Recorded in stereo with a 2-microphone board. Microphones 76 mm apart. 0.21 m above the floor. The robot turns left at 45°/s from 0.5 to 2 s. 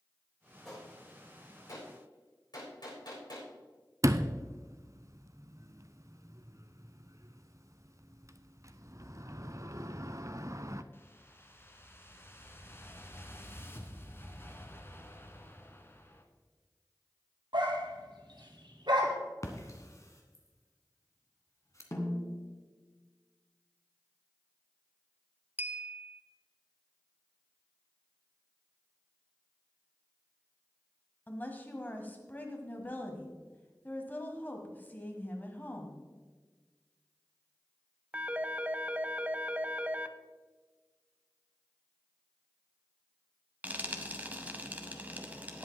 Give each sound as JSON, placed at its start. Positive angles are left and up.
{"t": 0.7, "sound": "a gunshot", "side_deg": 10, "distance_m": 6.0}
{"t": 4.0, "sound": "a sliding door", "side_deg": -45, "distance_m": 0.5}
{"t": 10.9, "sound": "a whoosh", "side_deg": 30, "distance_m": 1.3}
{"t": 17.5, "sound": "a dog barking", "side_deg": -80, "distance_m": 2.0}
{"t": 19.4, "sound": "a splash", "side_deg": 45, "distance_m": 1.6}
{"t": 21.9, "sound": "a snare drum", "side_deg": 40, "distance_m": 2.5}
{"t": 25.6, "sound": "a clink", "side_deg": -25, "distance_m": 0.7}
{"t": 31.3, "sound": "a woman speaking", "side_deg": 25, "distance_m": 1.6}
{"t": 38.1, "sound": "a phone ringing", "side_deg": -20, "distance_m": 0.7}
{"t": 43.6, "sound": "frying", "side_deg": -20, "distance_m": 1.2}